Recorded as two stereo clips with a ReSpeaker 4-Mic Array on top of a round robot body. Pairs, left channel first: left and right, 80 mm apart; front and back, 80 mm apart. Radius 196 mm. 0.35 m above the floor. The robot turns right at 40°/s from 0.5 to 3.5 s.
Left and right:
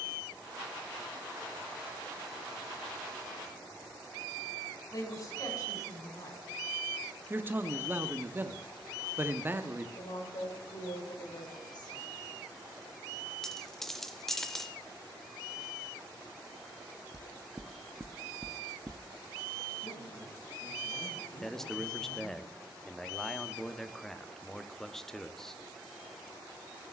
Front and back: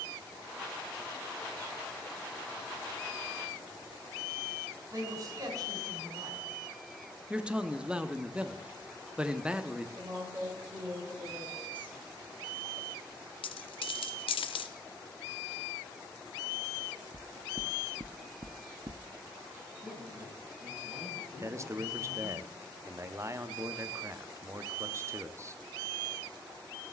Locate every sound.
4.9 s a man speaking: 130° left, 3.5 m
7.3 s a man speaking: 115° right, 1.0 m
10.0 s a woman speaking: 115° left, 3 m
13.4 s a dropped coin: 5° left, 0.6 m
17.1 s knocking: 155° right, 0.6 m
19.8 s a man speaking: 100° left, 6.5 m
21.4 s a man speaking: 170° left, 0.9 m